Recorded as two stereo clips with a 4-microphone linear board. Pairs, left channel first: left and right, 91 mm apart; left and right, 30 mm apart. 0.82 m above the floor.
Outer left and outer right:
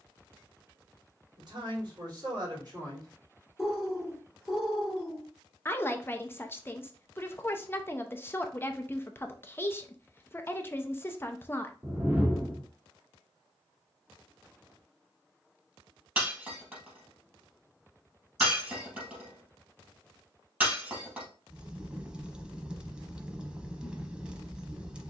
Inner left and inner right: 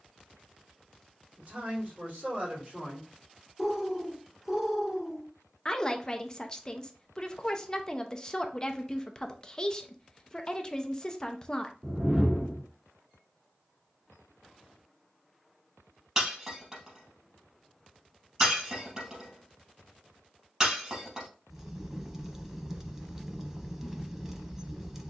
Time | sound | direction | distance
1.4 | a man speaking | 55° right (ahead or behind) | 2.5 m
3.6 | a bird | 5° right (ahead or behind) | 2.5 m
5.7 | a woman speaking | 25° left (ahead or behind) | 0.7 m
11.8 | a whoosh | 20° right (ahead or behind) | 1.4 m
16.2 | breaking glass | 20° right (ahead or behind) | 3.5 m
21.5 | a crack | 10° right (ahead or behind) | 0.8 m